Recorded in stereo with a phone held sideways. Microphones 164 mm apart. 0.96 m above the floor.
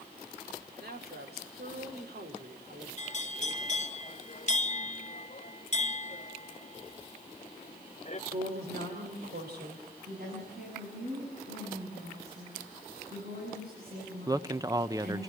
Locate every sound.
0.8 s a man speaking: 80° right, 2 m
3.0 s a bell: 45° left (ahead or behind), 0.5 m
8.3 s a woman speaking: 80° right, 4 m
10.1 s a woman speaking: 75° right (ahead or behind), 8.5 m
14.3 s a man speaking: 20° right (ahead or behind), 0.6 m